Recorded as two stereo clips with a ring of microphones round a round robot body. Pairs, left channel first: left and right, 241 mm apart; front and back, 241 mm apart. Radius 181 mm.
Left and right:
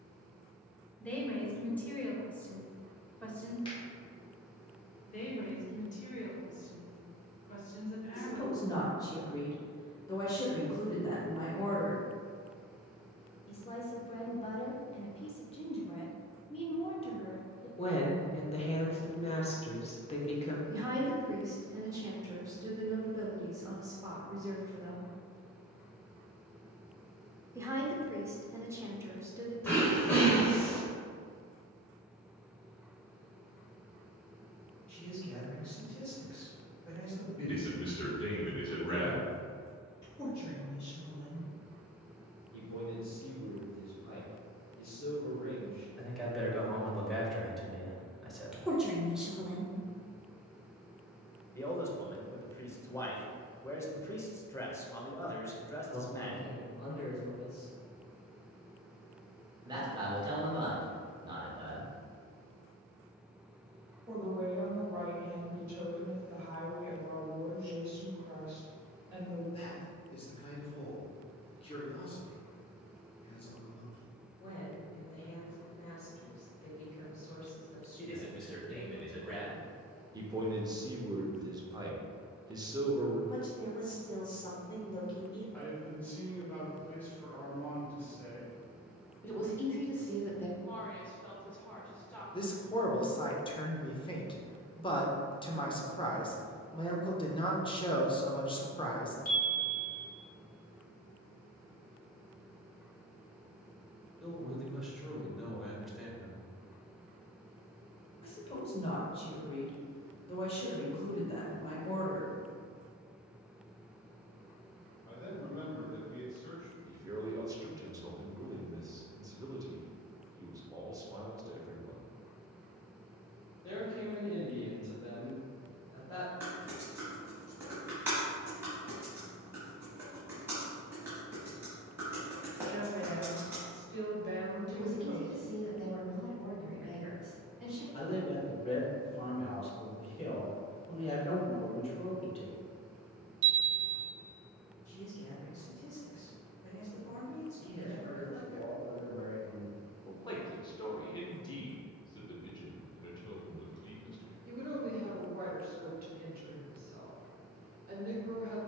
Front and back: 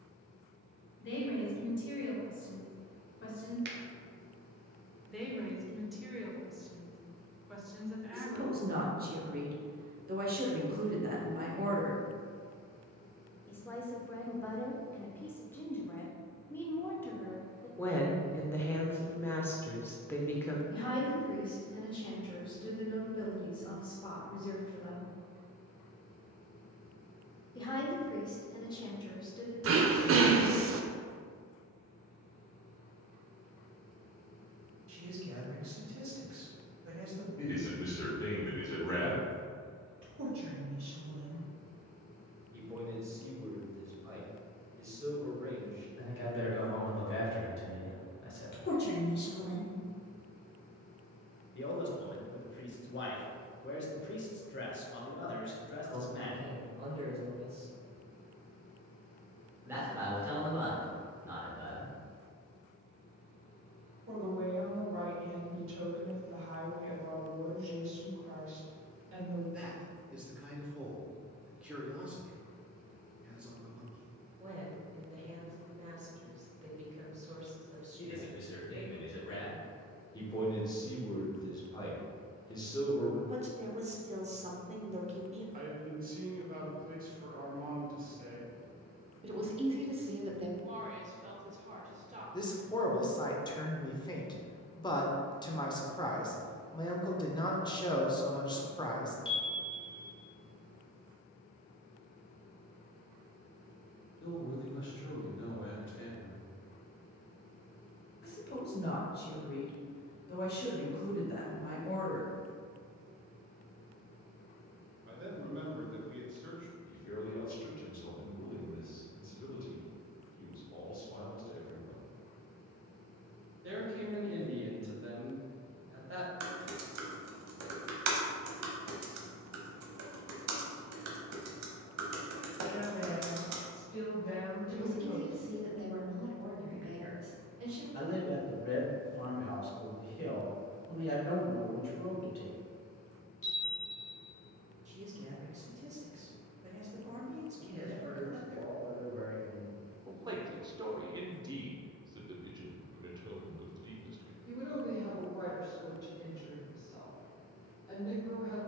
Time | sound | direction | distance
1.0 | a woman speaking | 10° left | 1.6 m
3.6 | a finger snap | 155° left | 0.9 m
5.1 | a woman speaking | 90° left | 1.2 m
8.1 | a woman speaking | 160° left | 1.0 m
13.5 | a woman speaking | 70° left | 0.8 m
17.8 | a woman speaking | 70° left | 0.9 m
20.7 | a woman speaking | 35° right | 1.4 m
27.6 | a woman speaking | 30° right | 0.9 m
29.6 | throat clearing | 170° left | 0.5 m
34.9 | a man speaking | 175° left | 1.8 m
37.4 | a man speaking | 55° left | 1.5 m
40.0 | a woman speaking | 165° left | 2.0 m
42.5 | a man speaking | 105° left | 1.7 m
46.0 | a man speaking | straight ahead | 1.8 m
48.5 | a woman speaking | 5° right | 1.0 m
51.5 | a man speaking | 15° left | 1.1 m
55.8 | a man speaking | 120° left | 1.9 m
59.6 | a man speaking | 120° right | 1.1 m
64.1 | a woman speaking | 170° right | 2.0 m
69.5 | a man speaking | 100° left | 1.0 m
74.4 | a woman speaking | 135° left | 1.5 m
78.0 | a man speaking | 5° left | 1.6 m
80.1 | a man speaking | 45° right | 0.9 m
83.3 | a woman speaking | 145° left | 0.9 m
85.5 | a man speaking | 170° left | 1.2 m
89.2 | a woman speaking | 160° left | 0.8 m
90.6 | a woman speaking | 170° left | 0.9 m
92.3 | a man speaking | 50° left | 0.8 m
99.2 | a chime | 70° left | 1.7 m
104.2 | a man speaking | straight ahead | 1.5 m
108.2 | a woman speaking | 30° left | 1.8 m
115.1 | a man speaking | 160° left | 1.3 m
116.8 | a man speaking | 20° right | 1.1 m
123.6 | a man speaking | 165° left | 1.6 m
126.4 | typing on a keyboard | 175° right | 0.7 m
132.6 | a woman speaking | 55° right | 1.5 m
134.7 | a woman speaking | 175° right | 1.8 m
137.9 | a man speaking | 30° left | 2.0 m
143.4 | a chime | 70° right | 1.1 m
144.8 | a man speaking | 135° left | 1.0 m
147.6 | a man speaking | 145° left | 1.4 m
150.1 | a man speaking | 135° left | 0.8 m
154.4 | a woman speaking | 70° right | 1.2 m